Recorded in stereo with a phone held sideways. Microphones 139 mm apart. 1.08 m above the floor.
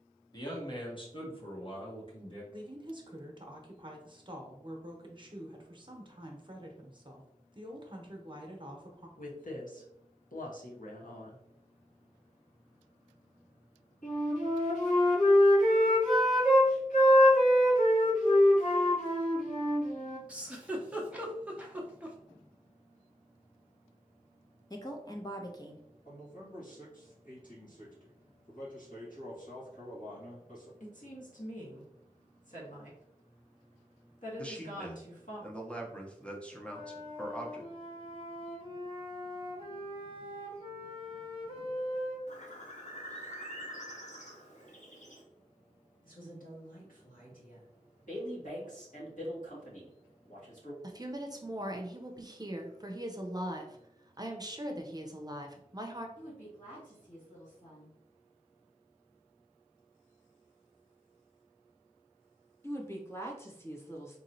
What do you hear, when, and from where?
0.3 s a man speaking: 30° left (ahead or behind), 1.0 m; by 2.4 s 35° left (ahead or behind), 1.1 m
2.5 s a woman speaking: 35° right (ahead or behind), 0.9 m
9.2 s a woman speaking: 75° left (ahead or behind), 1.0 m
14.0 s a flute: 75° left (ahead or behind), 2.0 m
20.3 s a giggle: 10° right (ahead or behind), 0.7 m
24.7 s a woman speaking: 25° left (ahead or behind), 0.5 m
26.1 s a man speaking: 70° left (ahead or behind), 1.8 m
30.8 s a woman speaking: 65° left (ahead or behind), 1.6 m
34.4 s a man speaking: 5° left (ahead or behind), 0.7 m
36.6 s a flute: 40° left (ahead or behind), 1.4 m
42.3 s a bird: 60° left (ahead or behind), 0.9 m
46.0 s a woman speaking: 80° left, 2 m
48.1 s a woman speaking: 65° left (ahead or behind), 2.0 m
50.8 s a woman speaking: 25° right (ahead or behind), 0.6 m
56.2 s a woman speaking: 65° left (ahead or behind), 2.0 m
62.6 s a woman speaking: 20° left (ahead or behind), 0.8 m